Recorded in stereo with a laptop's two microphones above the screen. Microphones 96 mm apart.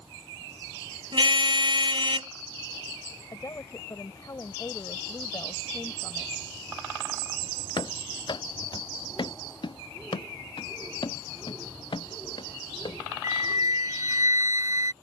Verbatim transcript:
A delicate but impelling odor of bluebells came from it.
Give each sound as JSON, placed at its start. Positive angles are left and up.
{"t": 1.1, "sound": "a car horn", "side_deg": -60}
{"t": 3.3, "sound": "a woman speaking", "side_deg": 40}
{"t": 7.8, "sound": "running footsteps", "side_deg": 55}
{"t": 13.2, "sound": "a flute", "side_deg": -35}